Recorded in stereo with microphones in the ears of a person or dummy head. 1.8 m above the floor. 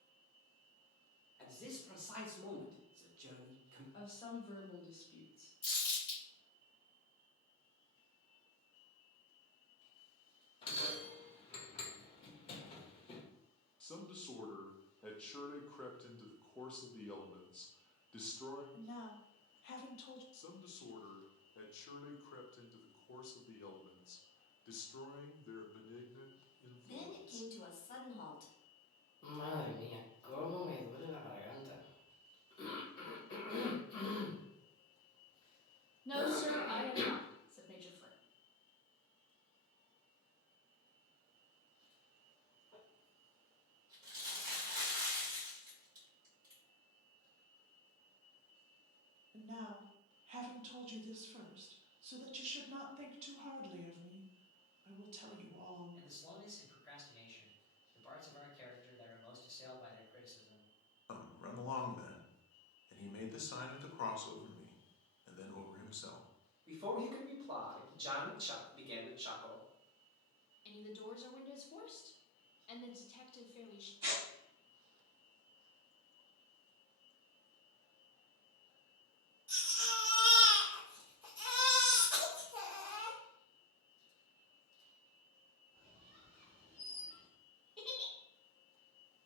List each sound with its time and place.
1.4 s a man speaking: 5° left (ahead or behind), 1.3 m; by 3.8 s 70° right (ahead or behind), 1.0 m
3.9 s a woman speaking: 35° left (ahead or behind), 1.2 m
5.6 s crumpling: 35° left (ahead or behind), 1.2 m
10.6 s a bell: 30° left (ahead or behind), 0.8 m
13.8 s a man speaking: centre (ahead or behind), 0.6 m
18.7 s a woman speaking: 60° left (ahead or behind), 0.8 m
20.3 s a man speaking: 70° left (ahead or behind), 0.6 m
26.9 s a woman speaking: 45° left (ahead or behind), 0.9 m
29.2 s a cough: 25° left (ahead or behind), 1.0 m
36.0 s a woman speaking: centre (ahead or behind), 0.6 m
42.7 s crumpling: 20° right (ahead or behind), 1.5 m
49.3 s a woman speaking: 40° right (ahead or behind), 0.7 m
55.9 s a man speaking: 10° left (ahead or behind), 1.4 m
61.1 s a man speaking: 75° left (ahead or behind), 0.8 m
66.7 s a man speaking: 20° right (ahead or behind), 1.0 m
70.7 s a woman speaking: 35° left (ahead or behind), 0.7 m
74.0 s tearing paper: 20° right (ahead or behind), 1.2 m
79.5 s a baby crying: 10° right (ahead or behind), 0.9 m
85.7 s a squeak: 10° left (ahead or behind), 1.0 m
87.8 s a giggle: centre (ahead or behind), 0.8 m